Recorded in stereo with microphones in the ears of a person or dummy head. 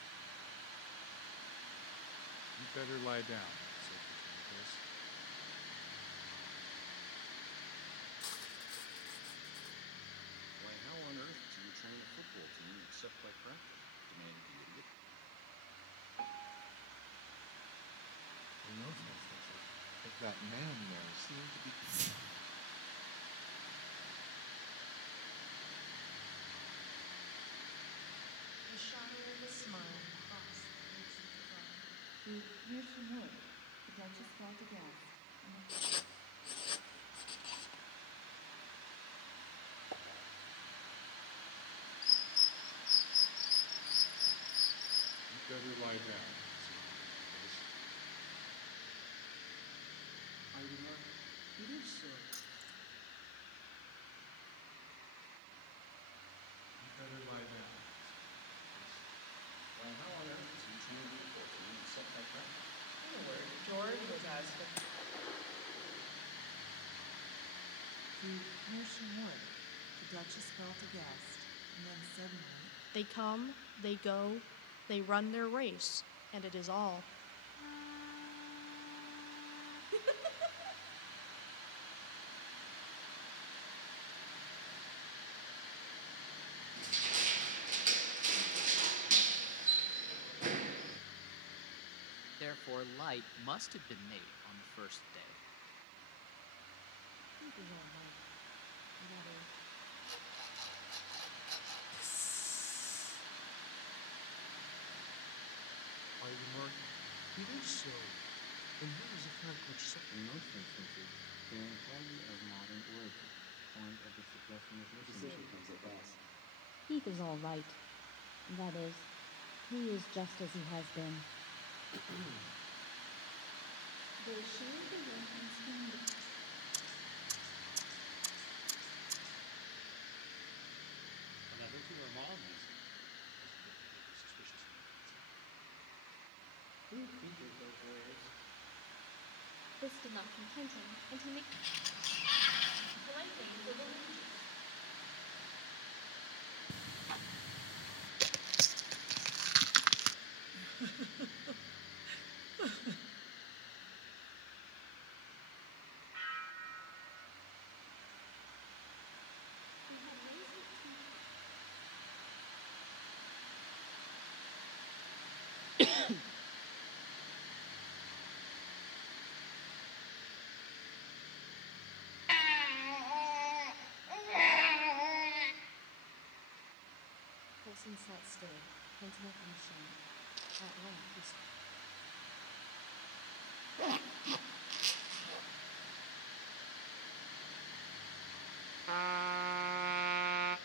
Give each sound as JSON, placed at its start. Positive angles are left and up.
{"t": 2.6, "sound": "a man speaking", "side_deg": 65, "distance_m": 0.6}
{"t": 8.2, "sound": "cutlery clinking", "side_deg": 25, "distance_m": 3.5}
{"t": 10.6, "sound": "a man speaking", "side_deg": -55, "distance_m": 1.1}
{"t": 16.2, "sound": "a piano", "side_deg": -50, "distance_m": 1.7}
{"t": 18.6, "sound": "a man speaking", "side_deg": -10, "distance_m": 7.5}
{"t": 20.2, "sound": "a man speaking", "side_deg": -35, "distance_m": 1.1}
{"t": 21.8, "sound": "a whoosh", "side_deg": -35, "distance_m": 0.6}
{"t": 28.7, "sound": "a woman speaking", "side_deg": -80, "distance_m": 8.0}
{"t": 32.2, "sound": "a woman speaking", "side_deg": -50, "distance_m": 3.0}
{"t": 35.7, "sound": "writing", "side_deg": 25, "distance_m": 1.0}
{"t": 39.9, "sound": "a pop", "side_deg": -80, "distance_m": 3.0}
{"t": 42.0, "sound": "a bird", "side_deg": 65, "distance_m": 0.9}
{"t": 45.3, "sound": "a man speaking", "side_deg": -45, "distance_m": 4.0}
{"t": 50.5, "sound": "a man speaking", "side_deg": -55, "distance_m": 4.0}
{"t": 52.3, "sound": "keys jangling", "side_deg": -10, "distance_m": 2.0}
{"t": 56.8, "sound": "a man speaking", "side_deg": -65, "distance_m": 9.0}
{"t": 59.8, "sound": "a man speaking", "side_deg": -75, "distance_m": 8.0}
{"t": 63.0, "sound": "a woman speaking", "side_deg": -60, "distance_m": 5.5}
{"t": 64.8, "sound": "a gunshot", "side_deg": 10, "distance_m": 1.3}
{"t": 68.2, "sound": "a woman speaking", "side_deg": -70, "distance_m": 2.0}
{"t": 72.9, "sound": "a woman speaking", "side_deg": 75, "distance_m": 0.7}
{"t": 77.6, "sound": "a flute", "side_deg": 45, "distance_m": 0.6}
{"t": 79.9, "sound": "a giggle", "side_deg": -65, "distance_m": 1.3}
{"t": 86.8, "sound": "crushing", "side_deg": -40, "distance_m": 0.6}
{"t": 92.4, "sound": "a man speaking", "side_deg": 65, "distance_m": 0.6}
{"t": 97.4, "sound": "a woman speaking", "side_deg": -55, "distance_m": 1.6}
{"t": 100.0, "sound": "an alarm clock", "side_deg": -80, "distance_m": 5.0}
{"t": 101.9, "sound": "a hiss", "side_deg": 10, "distance_m": 1.8}
{"t": 106.2, "sound": "a man speaking", "side_deg": 75, "distance_m": 1.6}
{"t": 110.1, "sound": "a man speaking", "side_deg": 15, "distance_m": 1.7}
{"t": 115.0, "sound": "a man speaking", "side_deg": -45, "distance_m": 4.0}
{"t": 116.9, "sound": "a woman speaking", "side_deg": 25, "distance_m": 0.7}
{"t": 121.9, "sound": "throat clearing", "side_deg": -20, "distance_m": 2.5}
{"t": 124.2, "sound": "a woman speaking", "side_deg": -65, "distance_m": 3.5}
{"t": 126.1, "sound": "ticking", "side_deg": -70, "distance_m": 4.0}
{"t": 131.5, "sound": "a man speaking", "side_deg": -55, "distance_m": 2.0}
{"t": 136.8, "sound": "a man speaking", "side_deg": -65, "distance_m": 3.0}
{"t": 139.8, "sound": "a woman speaking", "side_deg": -30, "distance_m": 1.6}
{"t": 141.5, "sound": "a sliding door", "side_deg": 40, "distance_m": 5.5}
{"t": 143.0, "sound": "a woman speaking", "side_deg": -65, "distance_m": 7.0}
{"t": 146.7, "sound": "ticking", "side_deg": -60, "distance_m": 0.9}
{"t": 148.2, "sound": "tearing paper", "side_deg": -55, "distance_m": 0.7}
{"t": 150.5, "sound": "a giggle", "side_deg": -55, "distance_m": 0.7}
{"t": 156.1, "sound": "a bell", "side_deg": -80, "distance_m": 5.0}
{"t": 159.9, "sound": "a woman speaking", "side_deg": -80, "distance_m": 3.5}
{"t": 165.8, "sound": "a cough", "side_deg": -35, "distance_m": 0.5}
{"t": 172.3, "sound": "a baby crying", "side_deg": 0, "distance_m": 6.5}
{"t": 177.6, "sound": "a woman speaking", "side_deg": -20, "distance_m": 2.5}
{"t": 180.4, "sound": "crushing", "side_deg": -40, "distance_m": 1.3}
{"t": 183.8, "sound": "a zipper", "side_deg": -45, "distance_m": 1.2}
{"t": 188.9, "sound": "a trumpet", "side_deg": -55, "distance_m": 1.3}